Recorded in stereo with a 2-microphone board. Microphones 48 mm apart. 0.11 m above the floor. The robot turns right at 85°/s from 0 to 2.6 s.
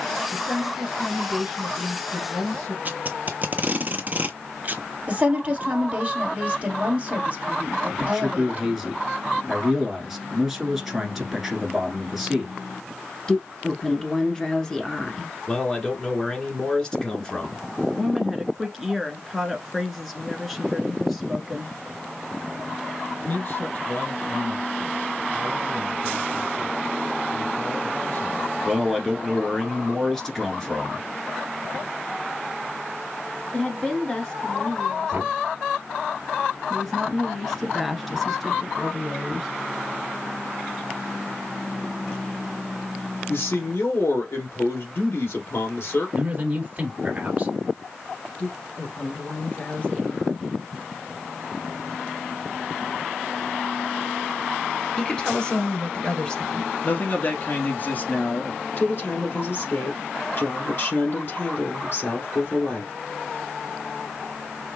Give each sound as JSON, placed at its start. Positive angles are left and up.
{"t": 0.3, "sound": "a woman speaking", "azimuth_deg": -165, "distance_m": 1.8}
{"t": 2.9, "sound": "tape being pulled", "side_deg": -40, "distance_m": 0.8}
{"t": 5.1, "sound": "a woman speaking", "side_deg": -30, "distance_m": 2.0}
{"t": 7.9, "sound": "a man speaking", "side_deg": -5, "distance_m": 1.5}
{"t": 13.3, "sound": "a woman speaking", "side_deg": 15, "distance_m": 1.1}
{"t": 15.5, "sound": "a man speaking", "side_deg": 20, "distance_m": 1.5}
{"t": 17.9, "sound": "a woman speaking", "side_deg": 0, "distance_m": 1.1}
{"t": 23.2, "sound": "a man speaking", "side_deg": 45, "distance_m": 3.0}
{"t": 28.6, "sound": "a man speaking", "side_deg": 10, "distance_m": 1.4}
{"t": 33.5, "sound": "a woman speaking", "side_deg": 20, "distance_m": 1.6}
{"t": 35.1, "sound": "knocking", "side_deg": -45, "distance_m": 1.7}
{"t": 36.7, "sound": "a woman speaking", "side_deg": 0, "distance_m": 1.4}
{"t": 43.3, "sound": "a man speaking", "side_deg": 60, "distance_m": 2.5}
{"t": 46.2, "sound": "a man speaking", "side_deg": -30, "distance_m": 2.0}
{"t": 48.4, "sound": "a woman speaking", "side_deg": 30, "distance_m": 1.9}
{"t": 55.0, "sound": "a woman speaking", "side_deg": 20, "distance_m": 1.4}
{"t": 56.8, "sound": "a man speaking", "side_deg": 40, "distance_m": 1.4}
{"t": 58.8, "sound": "a woman speaking", "side_deg": 50, "distance_m": 2.5}